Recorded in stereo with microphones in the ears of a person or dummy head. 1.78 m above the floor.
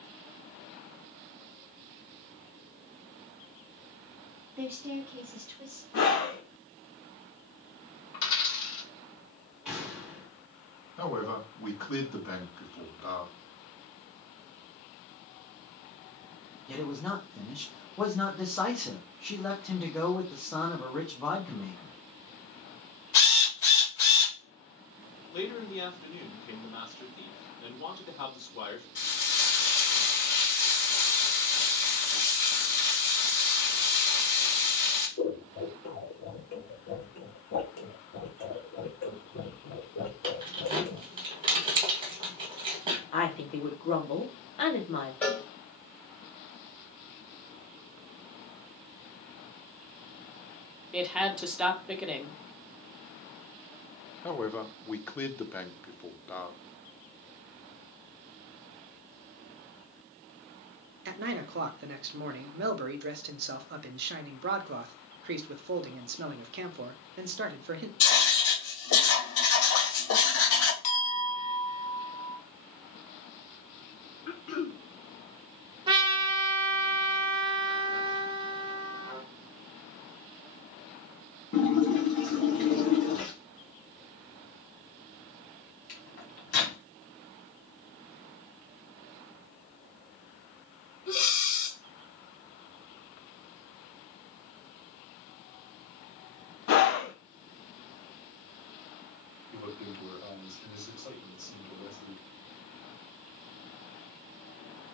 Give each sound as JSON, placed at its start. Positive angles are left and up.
{"t": 4.6, "sound": "a woman speaking", "side_deg": -15, "distance_m": 0.8}
{"t": 5.9, "sound": "a scream", "side_deg": 60, "distance_m": 1.2}
{"t": 8.1, "sound": "a dropped coin", "side_deg": 65, "distance_m": 2.5}
{"t": 9.7, "sound": "an explosion", "side_deg": 0, "distance_m": 1.9}
{"t": 11.0, "sound": "a man speaking", "side_deg": 45, "distance_m": 2.5}
{"t": 16.7, "sound": "a man speaking", "side_deg": 5, "distance_m": 0.9}
{"t": 23.1, "sound": "a drill", "side_deg": 55, "distance_m": 1.9}
{"t": 25.3, "sound": "a man speaking", "side_deg": 65, "distance_m": 1.5}
{"t": 28.9, "sound": "frying", "side_deg": 55, "distance_m": 2.0}
{"t": 35.2, "sound": "scissors", "side_deg": 55, "distance_m": 0.9}
{"t": 40.2, "sound": "keys jangling", "side_deg": -30, "distance_m": 1.3}
{"t": 43.1, "sound": "a woman speaking", "side_deg": 35, "distance_m": 1.1}
{"t": 45.2, "sound": "a cowbell", "side_deg": 5, "distance_m": 1.4}
{"t": 50.9, "sound": "a woman speaking", "side_deg": -5, "distance_m": 0.7}
{"t": 54.2, "sound": "a man speaking", "side_deg": 10, "distance_m": 0.7}
{"t": 61.0, "sound": "a man speaking", "side_deg": -60, "distance_m": 0.7}
{"t": 68.0, "sound": "writing", "side_deg": 80, "distance_m": 1.4}
{"t": 70.8, "sound": "a clink", "side_deg": 40, "distance_m": 1.2}
{"t": 74.3, "sound": "throat clearing", "side_deg": 35, "distance_m": 0.6}
{"t": 75.9, "sound": "a trumpet", "side_deg": -30, "distance_m": 0.9}
{"t": 81.5, "sound": "a splash", "side_deg": 30, "distance_m": 1.0}
{"t": 85.9, "sound": "a microwave", "side_deg": 40, "distance_m": 1.0}
{"t": 91.1, "sound": "breathing", "side_deg": 50, "distance_m": 0.8}
{"t": 96.7, "sound": "a scream", "side_deg": 70, "distance_m": 0.7}
{"t": 99.5, "sound": "a man speaking", "side_deg": 55, "distance_m": 2.5}